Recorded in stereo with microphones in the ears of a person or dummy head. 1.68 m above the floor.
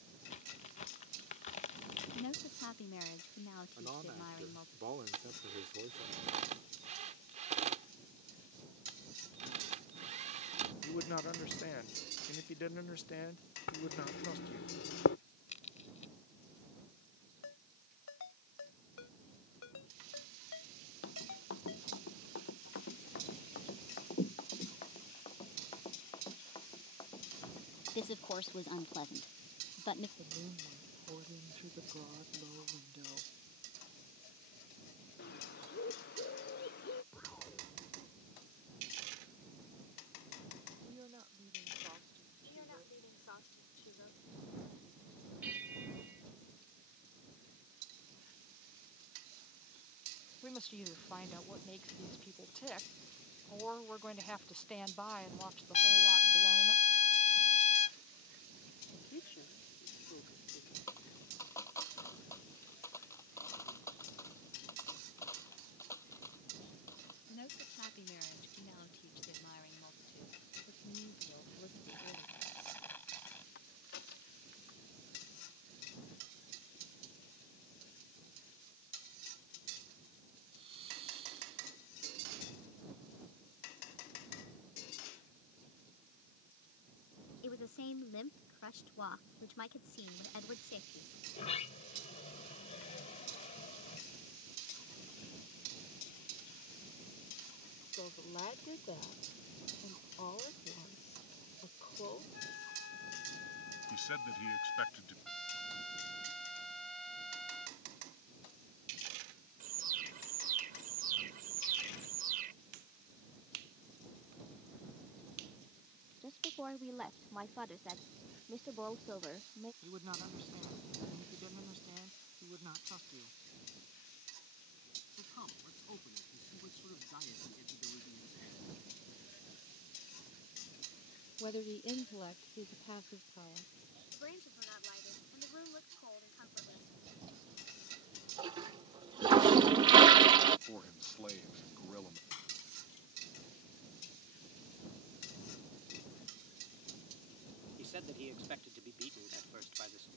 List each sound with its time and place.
0.3 s a crack: 35° left (ahead or behind)
2.1 s a woman speaking: 70° left (ahead or behind)
3.8 s a man speaking: 50° right (ahead or behind)
5.1 s a drill: 40° right (ahead or behind)
10.8 s a man speaking: 60° left (ahead or behind)
13.7 s writing: 75° left (ahead or behind)
15.5 s a crack: 35° left (ahead or behind)
17.4 s a ringtone: 80° left
21.0 s running footsteps: 65° left (ahead or behind); by 28.9 s 15° left (ahead or behind)
27.9 s a woman speaking: 35° left (ahead or behind)
30.2 s a woman speaking: 35° right (ahead or behind)
35.2 s a bird: 60° left (ahead or behind)
37.1 s an explosion: 5° left (ahead or behind)
40.8 s a woman speaking: 20° right (ahead or behind)
42.5 s a woman speaking: 85° left
45.4 s a bell: 10° right (ahead or behind)
50.4 s a woman speaking: centre (ahead or behind)
55.7 s a trumpet: 40° left (ahead or behind)
59.0 s a woman speaking: 45° left (ahead or behind)
60.9 s a dropped coin: 15° left (ahead or behind)
67.3 s a woman speaking: 60° left (ahead or behind)
71.9 s tearing paper: 10° left (ahead or behind)
73.5 s a crack: 50° left (ahead or behind)
80.5 s a hiss: 35° right (ahead or behind)
87.4 s a woman speaking: 85° left
91.3 s a sliding door: 30° left (ahead or behind)
97.8 s a woman speaking: 30° left (ahead or behind)
102.3 s a flute: 60° left (ahead or behind)
103.9 s a man speaking: 90° left
105.2 s a trumpet: centre (ahead or behind)
109.6 s an alarm: 50° right (ahead or behind)
112.7 s a finger snap: 55° right (ahead or behind)
116.2 s a woman speaking: centre (ahead or behind)
119.8 s a man speaking: 30° right (ahead or behind)
125.1 s a man speaking: 80° left
131.4 s a woman speaking: 35° left (ahead or behind)
134.1 s a woman speaking: 80° left
137.1 s a toilet flushing: 25° right (ahead or behind)
140.7 s a man speaking: centre (ahead or behind)
142.3 s cutlery clinking: 80° left
147.8 s a man speaking: 40° right (ahead or behind)